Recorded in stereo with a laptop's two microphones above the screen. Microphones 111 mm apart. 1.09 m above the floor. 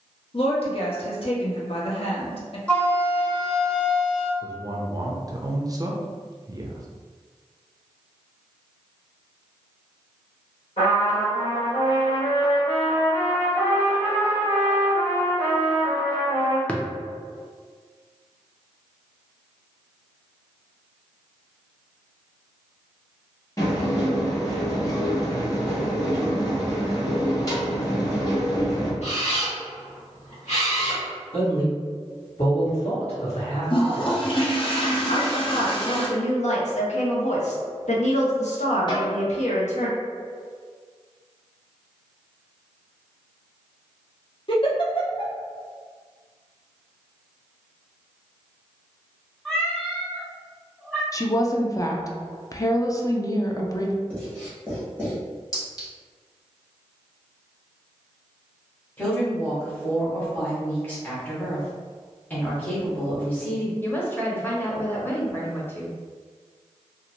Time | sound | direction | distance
0.3 | a woman speaking | 55° left (ahead or behind) | 1.0 m
2.7 | a flute | 10° left (ahead or behind) | 0.6 m
4.4 | a man speaking | 30° right (ahead or behind) | 0.5 m
10.8 | a trumpet | 75° left (ahead or behind) | 1.6 m
16.7 | tapping | 10° left (ahead or behind) | 0.5 m
23.6 | dishes clattering | 30° left (ahead or behind) | 1.1 m
29.0 | a camera shutter | 80° left | 1.7 m
31.3 | a man speaking | 65° left (ahead or behind) | 1.6 m
33.7 | a toilet flushing | 45° left (ahead or behind) | 0.7 m
35.1 | a woman speaking | 85° left | 0.8 m
38.9 | a snare drum | 45° left (ahead or behind) | 0.9 m
44.5 | a giggle | 50° left (ahead or behind) | 0.8 m
49.5 | a cat meowing | 5° left (ahead or behind) | 1.2 m
51.1 | a woman speaking | 30° left (ahead or behind) | 0.5 m
54.1 | writing | 15° left (ahead or behind) | 1.1 m
55.5 | a clink | 30° left (ahead or behind) | 1.3 m
59.0 | a woman speaking | 15° left (ahead or behind) | 1.1 m
63.8 | a woman speaking | 15° left (ahead or behind) | 1.1 m